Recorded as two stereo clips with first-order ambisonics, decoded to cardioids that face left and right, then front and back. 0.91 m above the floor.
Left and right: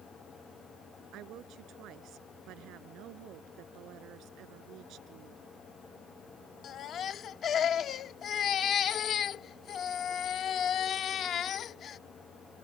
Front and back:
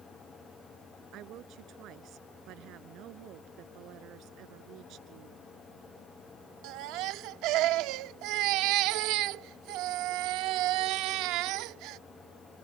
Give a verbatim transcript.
I wrote you twice, but have no hope that the letters ever reached you.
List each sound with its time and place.
1.1 s a woman speaking: 135° right
6.6 s a baby crying: 150° left